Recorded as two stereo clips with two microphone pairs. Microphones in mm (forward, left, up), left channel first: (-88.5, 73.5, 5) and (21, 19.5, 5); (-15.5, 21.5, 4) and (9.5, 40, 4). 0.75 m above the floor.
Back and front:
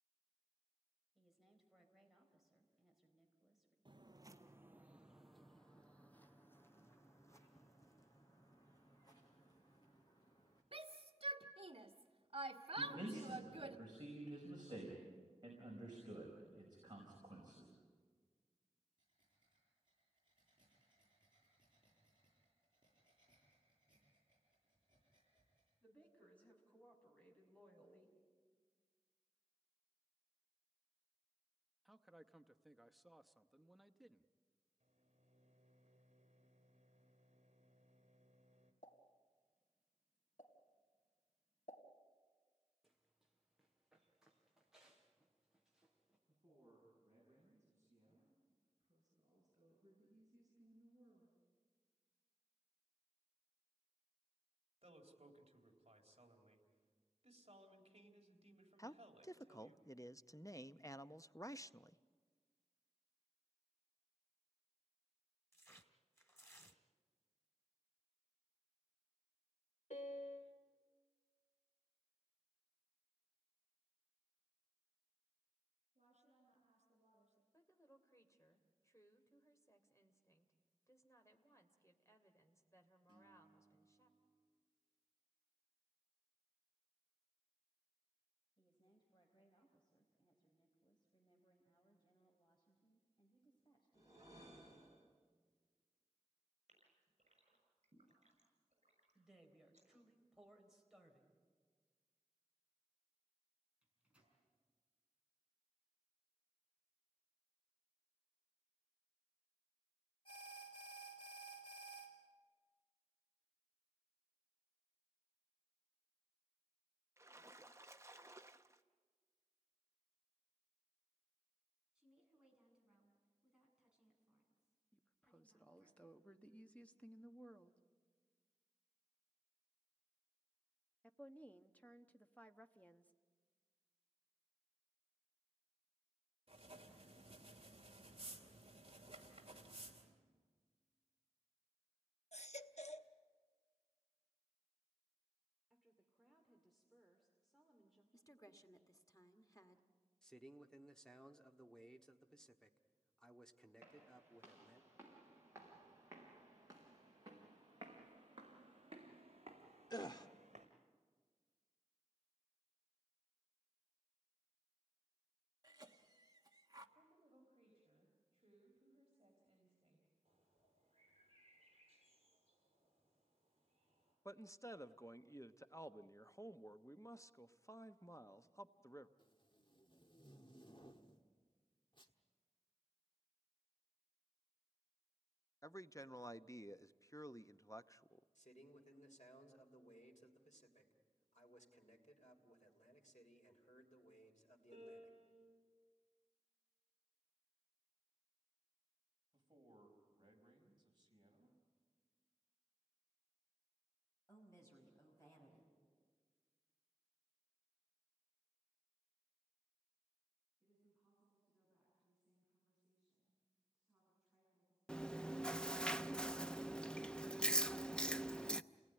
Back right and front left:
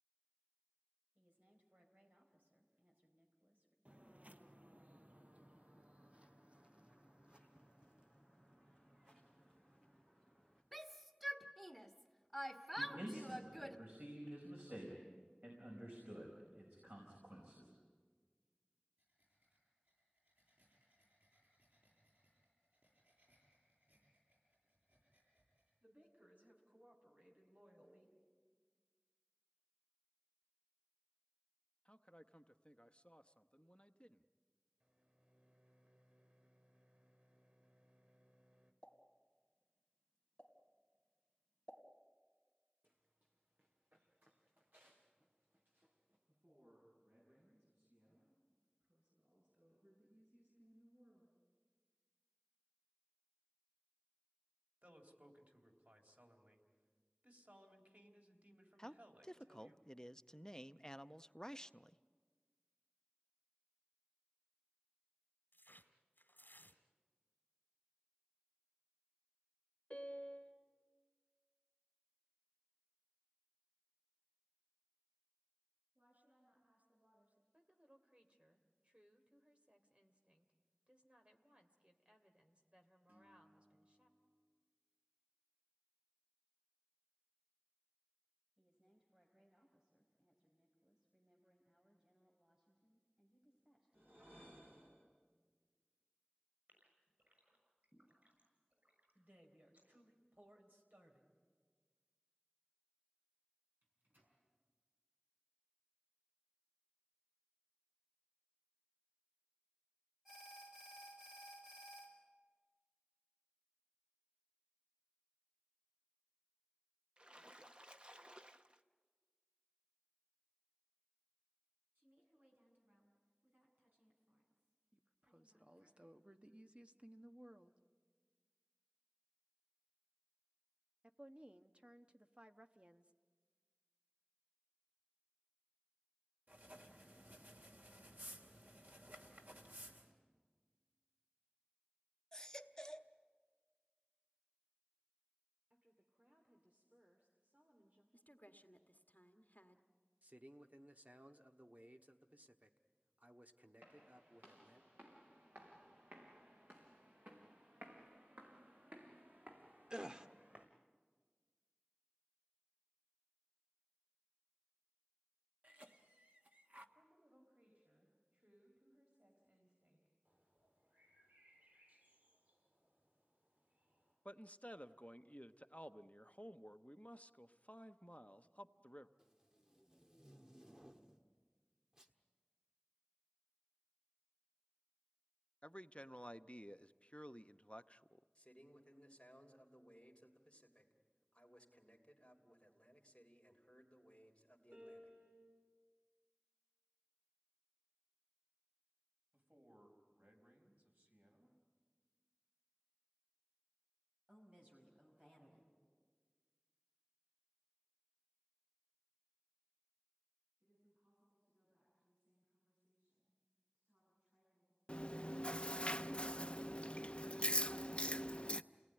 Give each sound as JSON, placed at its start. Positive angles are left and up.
{"t": 1.1, "sound": "a woman speaking", "azimuth_deg": 65, "distance_m": 4.0}
{"t": 3.9, "sound": "footsteps", "azimuth_deg": 10, "distance_m": 1.1}
{"t": 10.7, "sound": "a shout", "azimuth_deg": -35, "distance_m": 1.3}
{"t": 12.8, "sound": "a man speaking", "azimuth_deg": 30, "distance_m": 5.0}
{"t": 19.0, "sound": "breathing", "azimuth_deg": 20, "distance_m": 9.0}
{"t": 25.8, "sound": "a woman speaking", "azimuth_deg": 75, "distance_m": 5.0}
{"t": 31.9, "sound": "a man speaking", "azimuth_deg": -120, "distance_m": 0.8}
{"t": 34.8, "sound": "a microwave", "azimuth_deg": -10, "distance_m": 2.5}
{"t": 38.8, "sound": "a pop", "azimuth_deg": 150, "distance_m": 2.5}
{"t": 42.8, "sound": "running footsteps", "azimuth_deg": 65, "distance_m": 3.5}
{"t": 46.3, "sound": "a man speaking", "azimuth_deg": 40, "distance_m": 7.0}
{"t": 48.5, "sound": "a woman speaking", "azimuth_deg": 35, "distance_m": 8.0}
{"t": 54.8, "sound": "a man speaking", "azimuth_deg": 10, "distance_m": 3.5}
{"t": 58.8, "sound": "a man speaking", "azimuth_deg": 160, "distance_m": 0.5}
{"t": 65.5, "sound": "tearing paper", "azimuth_deg": -140, "distance_m": 1.5}
{"t": 69.9, "sound": "a piano", "azimuth_deg": 160, "distance_m": 1.8}
{"t": 76.0, "sound": "a woman speaking", "azimuth_deg": 0, "distance_m": 10.0}
{"t": 77.5, "sound": "a woman speaking", "azimuth_deg": 90, "distance_m": 2.5}
{"t": 83.1, "sound": "a guitar", "azimuth_deg": 25, "distance_m": 7.5}
{"t": 88.6, "sound": "a woman speaking", "azimuth_deg": 105, "distance_m": 3.5}
{"t": 93.9, "sound": "a whoosh", "azimuth_deg": 40, "distance_m": 5.5}
{"t": 96.7, "sound": "a gasp", "azimuth_deg": 5, "distance_m": 6.5}
{"t": 99.2, "sound": "a man speaking", "azimuth_deg": 60, "distance_m": 4.5}
{"t": 103.8, "sound": "a microwave", "azimuth_deg": 55, "distance_m": 6.0}
{"t": 110.2, "sound": "an alarm", "azimuth_deg": 110, "distance_m": 6.0}
{"t": 117.2, "sound": "a splash", "azimuth_deg": 30, "distance_m": 0.8}
{"t": 122.0, "sound": "a woman speaking", "azimuth_deg": 60, "distance_m": 7.0}
{"t": 124.9, "sound": "a woman speaking", "azimuth_deg": 80, "distance_m": 1.1}
{"t": 131.0, "sound": "a woman speaking", "azimuth_deg": 80, "distance_m": 0.9}
{"t": 136.5, "sound": "writing", "azimuth_deg": 15, "distance_m": 2.5}
{"t": 142.3, "sound": "a baby crying", "azimuth_deg": 145, "distance_m": 0.9}
{"t": 145.7, "sound": "a woman speaking", "azimuth_deg": 65, "distance_m": 2.5}
{"t": 148.1, "sound": "a woman speaking", "azimuth_deg": -150, "distance_m": 1.7}
{"t": 150.2, "sound": "a man speaking", "azimuth_deg": 70, "distance_m": 1.4}
{"t": 153.8, "sound": "footsteps", "azimuth_deg": 45, "distance_m": 7.0}
{"t": 159.9, "sound": "a gasp", "azimuth_deg": 100, "distance_m": 0.9}
{"t": 165.6, "sound": "a cough", "azimuth_deg": 25, "distance_m": 1.6}
{"t": 166.9, "sound": "a woman speaking", "azimuth_deg": 15, "distance_m": 4.5}
{"t": 170.2, "sound": "a bird", "azimuth_deg": 15, "distance_m": 6.5}
{"t": 174.2, "sound": "a man speaking", "azimuth_deg": -160, "distance_m": 0.7}
{"t": 179.2, "sound": "tape being pulled", "azimuth_deg": 105, "distance_m": 1.4}
{"t": 185.6, "sound": "a man speaking", "azimuth_deg": -170, "distance_m": 0.5}
{"t": 188.3, "sound": "a man speaking", "azimuth_deg": 160, "distance_m": 3.0}
{"t": 194.7, "sound": "a piano", "azimuth_deg": 10, "distance_m": 5.5}
{"t": 199.3, "sound": "a man speaking", "azimuth_deg": 25, "distance_m": 5.0}
{"t": 204.3, "sound": "a woman speaking", "azimuth_deg": 90, "distance_m": 5.5}
{"t": 210.6, "sound": "a woman speaking", "azimuth_deg": 60, "distance_m": 10.0}
{"t": 214.9, "sound": "chewing", "azimuth_deg": -140, "distance_m": 0.5}